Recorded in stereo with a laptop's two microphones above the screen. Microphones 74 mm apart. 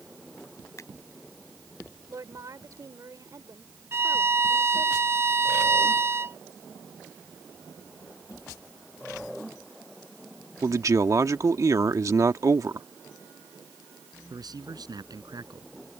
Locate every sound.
0.8 s a finger snap: 45° left (ahead or behind)
2.1 s a woman speaking: 50° right (ahead or behind)
3.9 s a violin: 35° right (ahead or behind)
10.6 s a man speaking: 45° right (ahead or behind)
14.3 s a man speaking: 65° right (ahead or behind)